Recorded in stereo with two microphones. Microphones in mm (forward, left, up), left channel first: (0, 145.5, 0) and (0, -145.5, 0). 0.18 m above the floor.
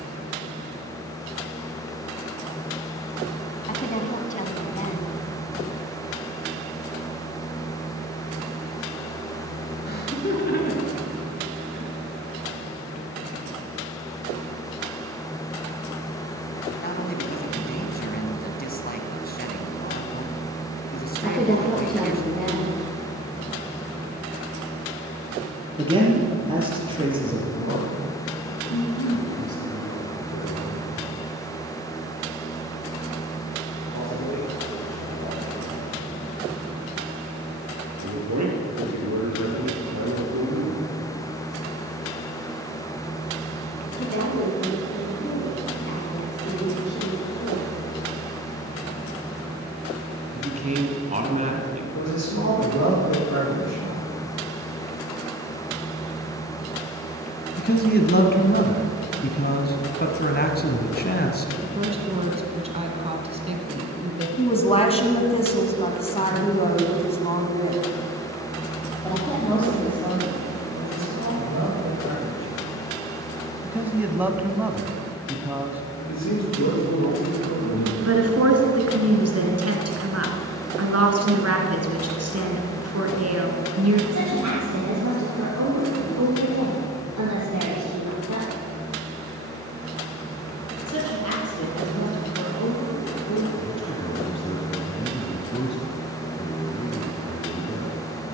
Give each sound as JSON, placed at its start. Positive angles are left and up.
{"t": 3.7, "sound": "a woman speaking", "side_deg": 25, "distance_m": 1.1}
{"t": 9.8, "sound": "laughter", "side_deg": 35, "distance_m": 2.5}
{"t": 16.8, "sound": "a man speaking", "side_deg": 30, "distance_m": 1.4}
{"t": 21.2, "sound": "a woman speaking", "side_deg": 0, "distance_m": 3.0}
{"t": 25.8, "sound": "a man speaking", "side_deg": -15, "distance_m": 4.0}
{"t": 27.6, "sound": "a man speaking", "side_deg": 50, "distance_m": 6.5}
{"t": 33.9, "sound": "a man speaking", "side_deg": 50, "distance_m": 6.0}
{"t": 38.0, "sound": "a man speaking", "side_deg": -70, "distance_m": 3.0}
{"t": 44.0, "sound": "a woman speaking", "side_deg": 35, "distance_m": 5.0}
{"t": 50.3, "sound": "a man speaking", "side_deg": -25, "distance_m": 2.0}
{"t": 51.9, "sound": "a man speaking", "side_deg": 60, "distance_m": 7.0}
{"t": 57.6, "sound": "a man speaking", "side_deg": 35, "distance_m": 1.4}
{"t": 61.6, "sound": "a woman speaking", "side_deg": -20, "distance_m": 2.0}
{"t": 64.4, "sound": "a woman speaking", "side_deg": 20, "distance_m": 1.7}
{"t": 69.0, "sound": "a woman speaking", "side_deg": 5, "distance_m": 7.0}
{"t": 70.8, "sound": "a man speaking", "side_deg": -45, "distance_m": 4.5}
{"t": 73.6, "sound": "a man speaking", "side_deg": -5, "distance_m": 1.1}
{"t": 76.1, "sound": "a man speaking", "side_deg": 65, "distance_m": 5.5}
{"t": 78.0, "sound": "a woman speaking", "side_deg": -55, "distance_m": 2.5}
{"t": 84.1, "sound": "a woman speaking", "side_deg": -80, "distance_m": 5.0}
{"t": 90.9, "sound": "a woman speaking", "side_deg": 55, "distance_m": 5.0}
{"t": 93.6, "sound": "a man speaking", "side_deg": 20, "distance_m": 1.4}